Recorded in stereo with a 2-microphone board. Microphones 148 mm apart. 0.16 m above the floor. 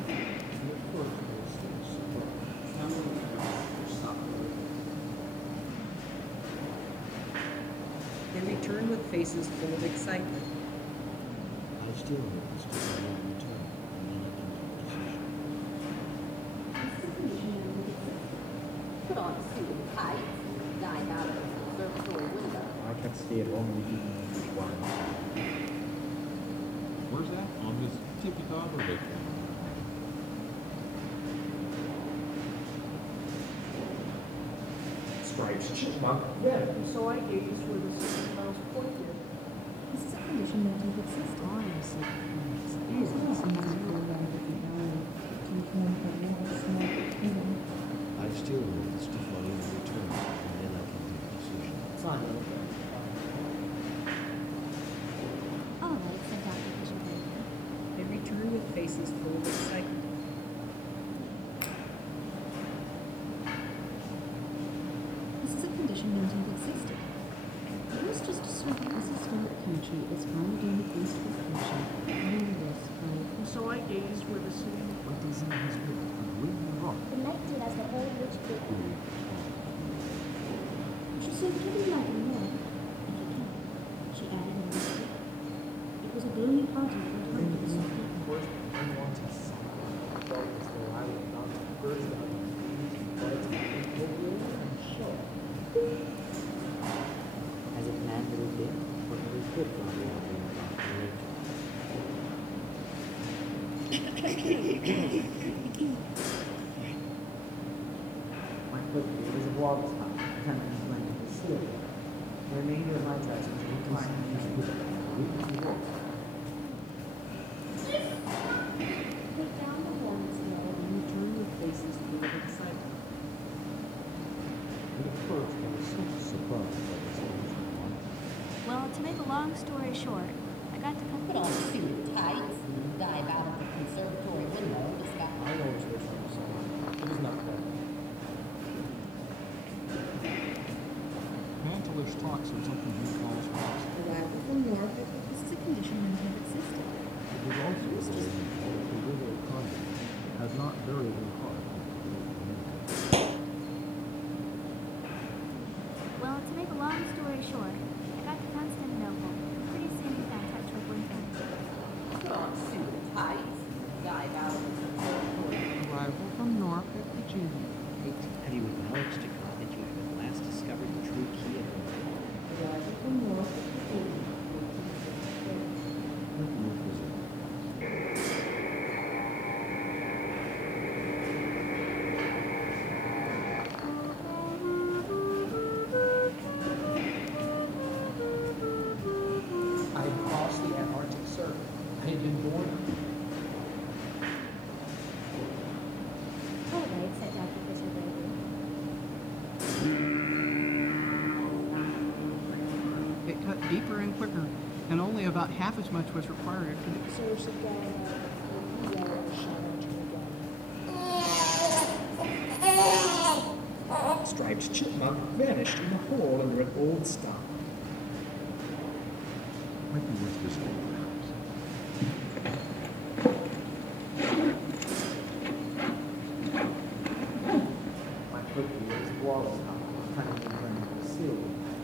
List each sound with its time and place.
0.6 s a man speaking: 55° right (ahead or behind), 4 m
2.6 s a man speaking: 70° right (ahead or behind), 9 m
8.3 s a woman speaking: 5° left (ahead or behind), 3.5 m
11.8 s a man speaking: 45° left (ahead or behind), 2 m
16.8 s a woman speaking: 45° right (ahead or behind), 6.5 m
19.1 s a woman speaking: 5° left (ahead or behind), 7 m
22.8 s a man speaking: 5° right (ahead or behind), 3.5 m
27.1 s a man speaking: 35° left (ahead or behind), 1.8 m
29.1 s a sliding door: 10° left (ahead or behind), 4 m
35.2 s a man speaking: 75° right (ahead or behind), 8.5 m
36.8 s a woman speaking: 10° right (ahead or behind), 6 m
39.9 s a woman speaking: 20° right (ahead or behind), 5 m
41.4 s a woman speaking: 5° left (ahead or behind), 1.2 m
42.9 s a woman speaking: 75° right (ahead or behind), 4 m
48.2 s a man speaking: centre (ahead or behind), 3.5 m
52.0 s a man speaking: 25° right (ahead or behind), 5.5 m
55.8 s a woman speaking: 30° right (ahead or behind), 1.2 m
58.0 s a woman speaking: 65° left (ahead or behind), 3 m
61.6 s a finger snap: 35° left (ahead or behind), 1.1 m
65.4 s a woman speaking: 30° right (ahead or behind), 2.5 m
68.9 s a woman speaking: 35° right (ahead or behind), 2 m
73.4 s a woman speaking: 5° right (ahead or behind), 2.5 m
75.0 s a man speaking: 25° right (ahead or behind), 1.1 m
77.1 s a woman speaking: 20° right (ahead or behind), 5 m
78.7 s a man speaking: 35° right (ahead or behind), 2 m
81.2 s a woman speaking: 35° right (ahead or behind), 2.5 m
87.2 s a man speaking: centre (ahead or behind), 7.5 m
93.9 s a man speaking: 35° right (ahead or behind), 4.5 m
95.8 s a cowbell: 10° right (ahead or behind), 1.3 m
97.7 s a man speaking: 10° right (ahead or behind), 5 m
103.8 s throat clearing: 60° right (ahead or behind), 1.4 m
108.7 s a man speaking: 45° right (ahead or behind), 8 m
113.7 s a man speaking: 70° right (ahead or behind), 5.5 m
117.7 s a shout: 30° right (ahead or behind), 7.5 m
119.4 s a woman speaking: 60° right (ahead or behind), 9 m
120.8 s a woman speaking: 40° left (ahead or behind), 1.7 m
125.0 s a man speaking: 20° left (ahead or behind), 4 m
128.7 s a woman speaking: centre (ahead or behind), 1.1 m
131.3 s a woman speaking: 55° left (ahead or behind), 6 m
135.4 s a man speaking: 35° right (ahead or behind), 5 m
141.6 s a man speaking: 25° right (ahead or behind), 1.7 m
143.9 s a woman speaking: 65° right (ahead or behind), 4 m
145.3 s a woman speaking: 55° left (ahead or behind), 2 m
147.3 s a man speaking: 15° left (ahead or behind), 1.2 m
153.1 s a gunshot: 45° right (ahead or behind), 0.8 m
156.2 s a woman speaking: 10° right (ahead or behind), 1.3 m
162.2 s a woman speaking: 40° right (ahead or behind), 7.5 m
165.8 s a woman speaking: 10° left (ahead or behind), 1.0 m
168.4 s a man speaking: 5° left (ahead or behind), 3.5 m
172.5 s a woman speaking: 45° right (ahead or behind), 7.5 m
176.4 s a man speaking: 30° right (ahead or behind), 5.5 m
177.8 s a buzzer: 70° left (ahead or behind), 3.5 m
183.8 s a flute: 45° left (ahead or behind), 0.7 m
189.9 s a man speaking: 45° right (ahead or behind), 7.5 m
192.9 s knocking: 20° right (ahead or behind), 1.7 m
196.7 s a woman speaking: 15° right (ahead or behind), 4 m
199.7 s singing: 35° left (ahead or behind), 2.5 m
203.3 s a man speaking: centre (ahead or behind), 1.1 m
207.1 s a woman speaking: 55° left (ahead or behind), 5 m
210.9 s a baby crying: 5° left (ahead or behind), 6 m
214.2 s a man speaking: 55° left (ahead or behind), 3 m
219.9 s a man speaking: centre (ahead or behind), 1.5 m
222.0 s a zipper: 15° left (ahead or behind), 2.5 m
228.3 s a man speaking: 25° right (ahead or behind), 8 m